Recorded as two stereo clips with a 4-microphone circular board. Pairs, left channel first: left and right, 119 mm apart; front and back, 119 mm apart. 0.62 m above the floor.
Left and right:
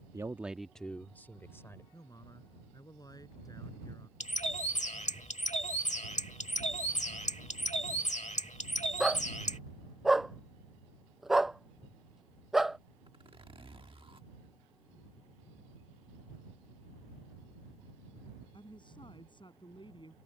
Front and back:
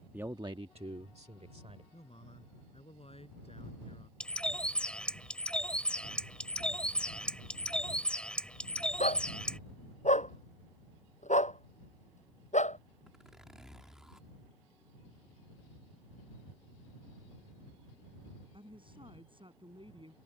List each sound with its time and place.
0.1 s a man speaking: 115° right; by 1.8 s 155° left
1.9 s a man speaking: 30° left
4.2 s a bird: 80° left
9.0 s a dog barking: straight ahead
13.1 s a zipper: 95° right
18.5 s a woman speaking: 135° left